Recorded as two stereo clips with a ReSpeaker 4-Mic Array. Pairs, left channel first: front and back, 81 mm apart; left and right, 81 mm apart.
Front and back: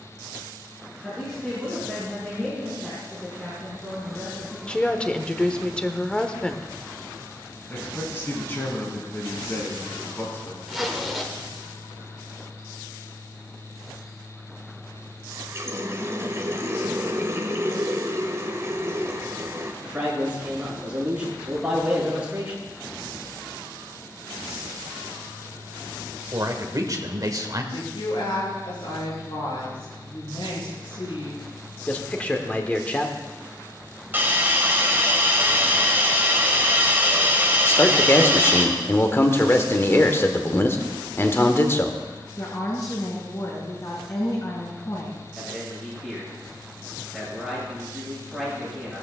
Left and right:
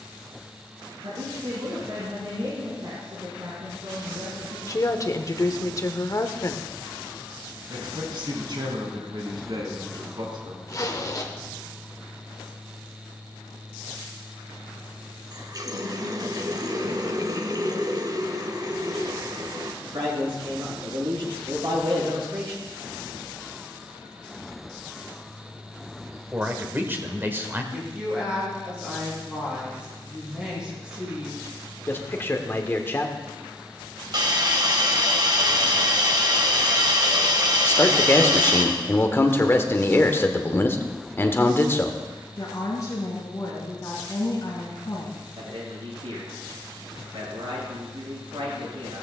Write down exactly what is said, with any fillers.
She ought to introduce me to her husband. I'd like to see the chairman of the committee today in Bucksville. Fragments came up with illusions or by way of illustration. Or I could reach them, they slack. If you act as I advise, you may succeed. Just picture it, my dear chap. Start the gas machine, and we'll come to rest in the air, said the balloonist, and Tom did so. Your arms remain wood without any iron point. Evidently he fears that were I to really frighten him,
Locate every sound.
1.0 s a woman speaking: 80° right, 6 m; by 4.6 s 70° right, 4 m
4.7 s a woman speaking: 75° left, 1.1 m
7.7 s a man speaking: 65° right, 3.5 m
10.7 s a zipper: 95° left, 1.7 m
15.3 s a running tap: 125° right, 1.2 m
19.8 s a man speaking: 105° right, 6.5 m
26.3 s a man speaking: 150° right, 1.6 m
27.7 s a woman speaking: 10° right, 6.5 m
31.9 s a man speaking: 55° left, 1.4 m
34.1 s a hiss: 115° right, 1.7 m
37.6 s a man speaking: 45° left, 1.2 m
42.4 s a woman speaking: 45° left, 6.5 m
45.4 s a man speaking: 90° right, 8 m